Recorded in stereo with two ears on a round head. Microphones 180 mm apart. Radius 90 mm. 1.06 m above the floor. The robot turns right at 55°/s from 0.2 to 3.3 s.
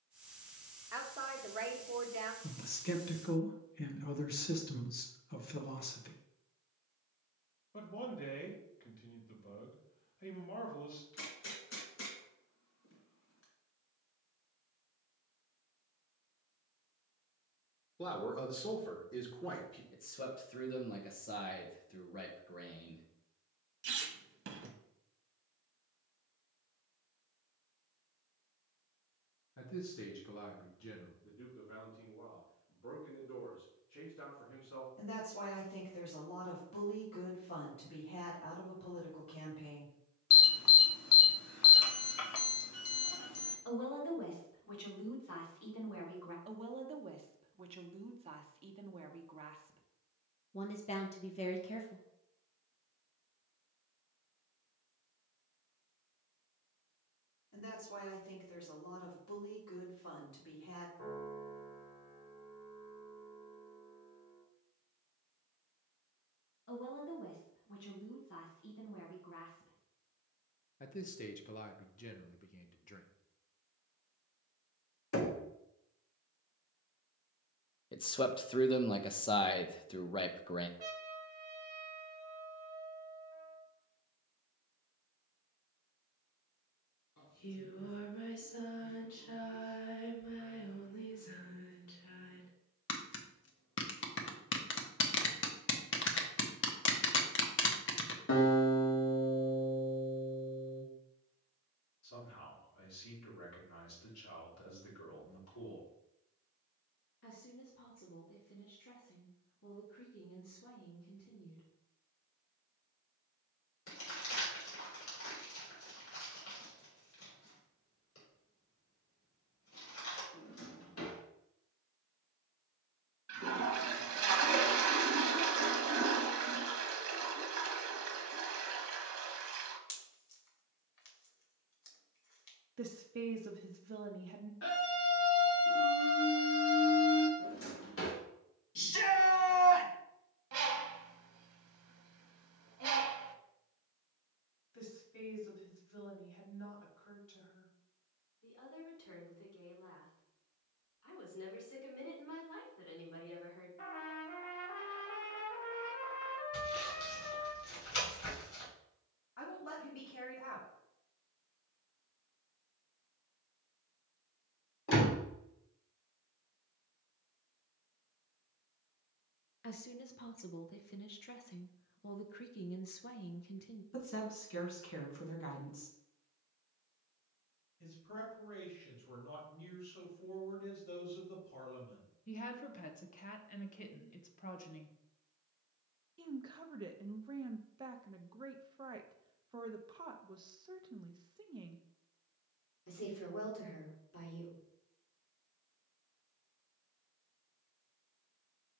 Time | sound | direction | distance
0.9 | a woman speaking | 170° right | 1.1 m
2.4 | a man speaking | 60° left | 1.1 m
7.7 | a man speaking | 40° left (ahead or behind) | 1.6 m
11.1 | a gunshot | 65° left (ahead or behind) | 2 m
18.0 | a man speaking | 20° left (ahead or behind) | 1.2 m
19.9 | a man speaking | 45° left (ahead or behind) | 0.9 m
23.8 | a squeak | 60° right (ahead or behind) | 1.0 m
29.6 | a man speaking | 70° left (ahead or behind) | 1.2 m
31.2 | a man speaking | 65° left (ahead or behind) | 2 m
35.0 | a woman speaking | 45° left (ahead or behind) | 2 m
40.3 | an alarm | 80° left | 1.0 m
43.6 | a woman speaking | 80° left | 2.5 m
46.5 | a woman speaking | 30° right (ahead or behind) | 0.9 m
50.5 | a woman speaking | 30° left (ahead or behind) | 0.8 m
57.5 | a woman speaking | 80° left | 3 m
61.0 | a piano | 75° left (ahead or behind) | 2.5 m
66.7 | a woman speaking | 60° left (ahead or behind) | 1.4 m
70.8 | a man speaking | 40° left (ahead or behind) | 0.6 m
75.1 | knocking | 70° left (ahead or behind) | 1.3 m
77.9 | a man speaking | 25° left (ahead or behind) | 0.5 m
80.8 | a trumpet | 15° right (ahead or behind) | 1.5 m
87.2 | singing | 80° left | 1.9 m
92.9 | tapping | 60° left (ahead or behind) | 0.9 m
98.3 | a guitar | 60° left (ahead or behind) | 1.8 m
102.0 | a man speaking | 80° left | 3 m
107.2 | a woman speaking | 80° left | 2 m
113.9 | crumpling | 70° left (ahead or behind) | 3.5 m
120.3 | a drawer | 75° left (ahead or behind) | 2 m
123.3 | a toilet flushing | 75° right (ahead or behind) | 1.0 m
129.9 | a pop | 65° left (ahead or behind) | 1.9 m
132.8 | a woman speaking | 50° right (ahead or behind) | 0.6 m
134.6 | a scream | 70° left (ahead or behind) | 2.5 m
137.4 | a drawer | 65° left (ahead or behind) | 3 m
138.8 | a shout | 75° left (ahead or behind) | 2.5 m
140.5 | a bird | 80° right | 0.9 m
144.7 | a woman speaking | 80° left | 3 m
148.4 | a woman speaking | 85° left | 3 m
153.8 | a trumpet | 40° left (ahead or behind) | 1.5 m
156.5 | sawing | 75° left (ahead or behind) | 2.5 m
159.4 | a woman speaking | 60° left (ahead or behind) | 1.7 m
164.9 | a door slam | 65° left (ahead or behind) | 2 m
169.6 | a woman speaking | 50° left (ahead or behind) | 0.7 m
173.9 | a woman speaking | 65° left (ahead or behind) | 1.6 m
177.8 | a man speaking | 50° left (ahead or behind) | 2.5 m
182.3 | a woman speaking | 40° left (ahead or behind) | 0.8 m
186.2 | a woman speaking | 20° right (ahead or behind) | 0.6 m
192.9 | a woman speaking | 65° left (ahead or behind) | 3 m